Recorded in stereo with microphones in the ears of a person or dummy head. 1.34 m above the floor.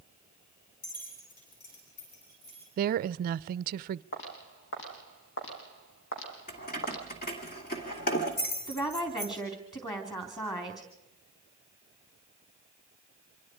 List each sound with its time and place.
0.8 s keys jangling: 50° left (ahead or behind), 7 m; by 2.7 s 60° left (ahead or behind), 8.5 m
2.8 s a woman speaking: 55° right (ahead or behind), 0.6 m
4.1 s footsteps: 60° left (ahead or behind), 7 m; by 7.0 s 70° left (ahead or behind), 4.5 m
6.5 s keys jangling: 50° left (ahead or behind), 2.5 m
8.7 s a woman speaking: 20° left (ahead or behind), 4 m